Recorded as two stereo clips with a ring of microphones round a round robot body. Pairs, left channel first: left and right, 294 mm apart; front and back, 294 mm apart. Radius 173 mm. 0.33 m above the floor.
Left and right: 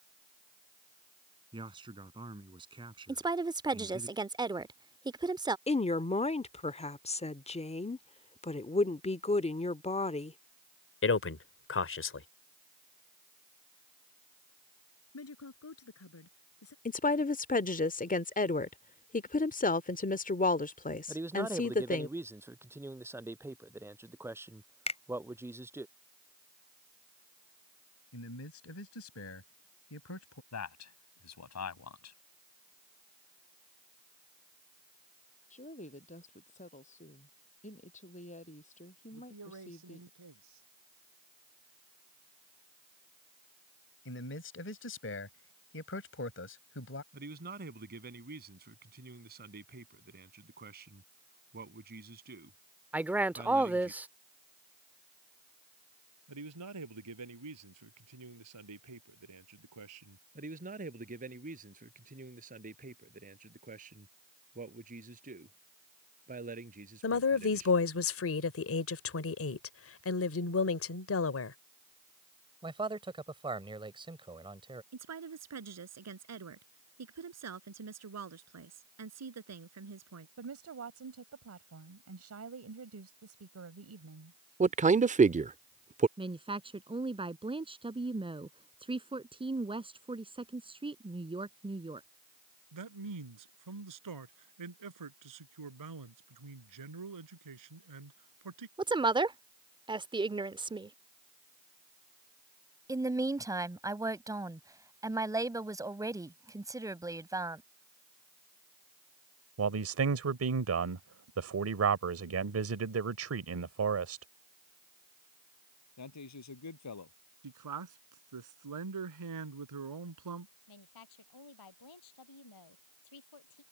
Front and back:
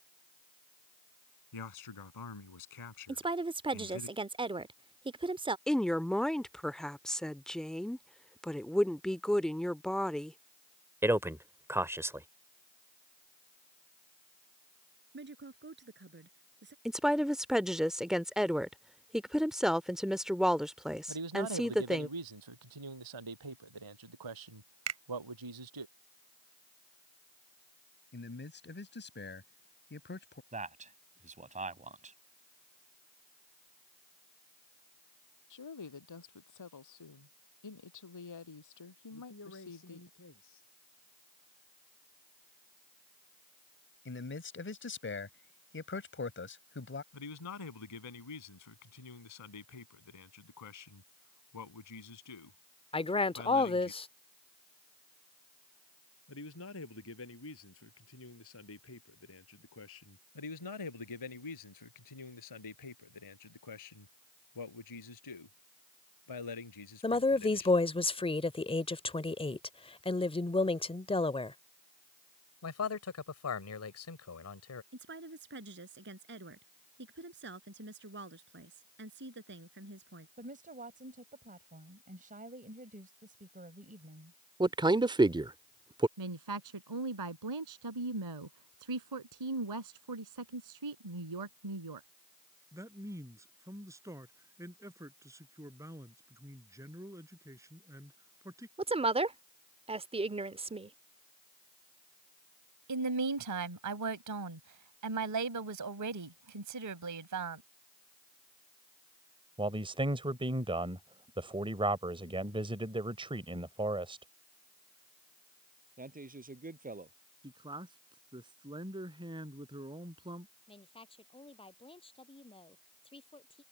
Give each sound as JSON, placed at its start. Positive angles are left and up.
{"t": 1.5, "sound": "a man speaking", "azimuth_deg": -15}
{"t": 3.1, "sound": "a woman speaking", "azimuth_deg": -140}
{"t": 5.7, "sound": "a woman speaking", "azimuth_deg": 85}
{"t": 11.0, "sound": "a man speaking", "azimuth_deg": 100}
{"t": 15.1, "sound": "a woman speaking", "azimuth_deg": 130}
{"t": 16.9, "sound": "a woman speaking", "azimuth_deg": 95}
{"t": 21.1, "sound": "a man speaking", "azimuth_deg": -170}
{"t": 24.9, "sound": "a finger snap", "azimuth_deg": 155}
{"t": 28.1, "sound": "a man speaking", "azimuth_deg": 50}
{"t": 30.5, "sound": "a man speaking", "azimuth_deg": 115}
{"t": 35.5, "sound": "a woman speaking", "azimuth_deg": 20}
{"t": 39.1, "sound": "a man speaking", "azimuth_deg": -50}
{"t": 44.0, "sound": "a man speaking", "azimuth_deg": 45}
{"t": 47.1, "sound": "a man speaking", "azimuth_deg": -30}
{"t": 52.9, "sound": "a man speaking", "azimuth_deg": -15}
{"t": 56.3, "sound": "a man speaking", "azimuth_deg": -50}
{"t": 60.4, "sound": "a man speaking", "azimuth_deg": -25}
{"t": 67.0, "sound": "a woman speaking", "azimuth_deg": 65}
{"t": 72.6, "sound": "a man speaking", "azimuth_deg": -20}
{"t": 74.9, "sound": "a woman speaking", "azimuth_deg": -125}
{"t": 80.4, "sound": "a woman speaking", "azimuth_deg": -120}
{"t": 84.6, "sound": "a man speaking", "azimuth_deg": -120}
{"t": 86.2, "sound": "a woman speaking", "azimuth_deg": -165}
{"t": 92.7, "sound": "a man speaking", "azimuth_deg": -100}
{"t": 98.8, "sound": "a woman speaking", "azimuth_deg": -140}
{"t": 102.9, "sound": "a woman speaking", "azimuth_deg": -170}
{"t": 109.6, "sound": "a man speaking", "azimuth_deg": -110}
{"t": 116.0, "sound": "a man speaking", "azimuth_deg": 120}
{"t": 117.4, "sound": "a man speaking", "azimuth_deg": -105}
{"t": 120.7, "sound": "a woman speaking", "azimuth_deg": 70}